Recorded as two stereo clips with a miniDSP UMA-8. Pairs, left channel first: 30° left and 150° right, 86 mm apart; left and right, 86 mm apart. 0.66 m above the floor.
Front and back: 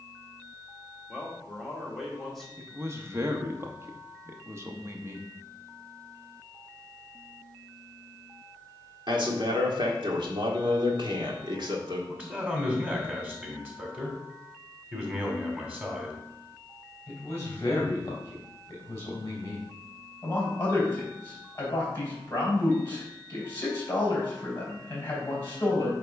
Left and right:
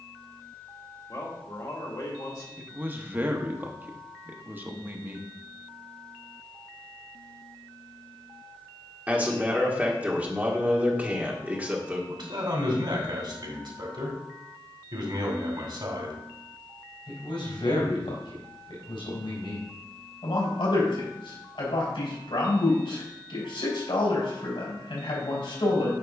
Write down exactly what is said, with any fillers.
Well, we're on our way once. It was very lucky. It was only me. As a matter of fact, there was not another can except the. What's that on his neck? Asked the inspector. He was kneeling at my side. It was very lucky. It was only me. Among other things, I bought these brown boots, gave six dollars for them, and had one stolen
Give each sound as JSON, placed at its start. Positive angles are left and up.
{"t": 1.1, "sound": "a man speaking", "azimuth_deg": 120, "distance_m": 2.0}
{"t": 2.6, "sound": "a man speaking", "azimuth_deg": -135, "distance_m": 0.9}
{"t": 9.1, "sound": "a man speaking", "azimuth_deg": -160, "distance_m": 1.5}
{"t": 12.1, "sound": "a man speaking", "azimuth_deg": -80, "distance_m": 2.5}
{"t": 17.1, "sound": "a man speaking", "azimuth_deg": 90, "distance_m": 3.5}
{"t": 20.2, "sound": "a man speaking", "azimuth_deg": 95, "distance_m": 4.0}